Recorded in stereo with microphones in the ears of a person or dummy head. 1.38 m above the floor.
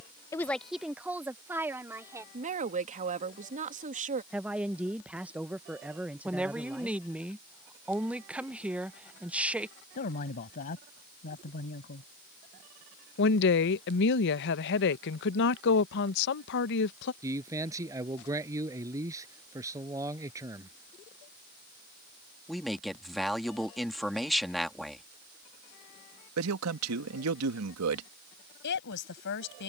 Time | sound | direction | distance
0.3 | a woman speaking | 15° left (ahead or behind) | ?
2.3 | a woman speaking | 35° right (ahead or behind) | ?
4.3 | a man speaking | 5° right (ahead or behind) | ?
6.2 | a woman speaking | 5° right (ahead or behind) | ?
9.9 | a man speaking | 45° left (ahead or behind) | ?
13.2 | a woman speaking | 60° left (ahead or behind) | ?
17.2 | a man speaking | 20° right (ahead or behind) | ?
22.5 | a man speaking | 5° left (ahead or behind) | ?
26.4 | a man speaking | 80° right | ?
28.6 | a woman speaking | 60° left (ahead or behind) | ?